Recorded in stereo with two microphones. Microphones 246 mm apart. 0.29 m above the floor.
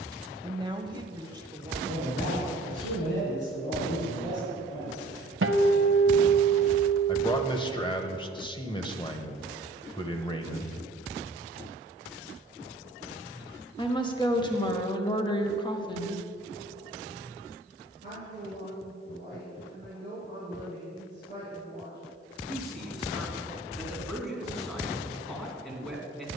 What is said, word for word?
And now you've reached the one. I brought Miss Strathers to see Miss Langdon, put in Raymond. I must go tomorrow and order your coffin. I go on light and I go on living in spite of what. He sees the Virgin Society hot and wet and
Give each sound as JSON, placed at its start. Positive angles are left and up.
{"t": 0.4, "sound": "a woman speaking", "side_deg": -20, "distance_m": 1.0}
{"t": 1.9, "sound": "a man speaking", "side_deg": 45, "distance_m": 4.5}
{"t": 5.4, "sound": "a guitar", "side_deg": -55, "distance_m": 0.7}
{"t": 7.1, "sound": "a man speaking", "side_deg": 20, "distance_m": 0.9}
{"t": 13.8, "sound": "a woman speaking", "side_deg": 20, "distance_m": 1.3}
{"t": 18.0, "sound": "a woman speaking", "side_deg": 40, "distance_m": 4.5}
{"t": 22.5, "sound": "a man speaking", "side_deg": 0, "distance_m": 2.5}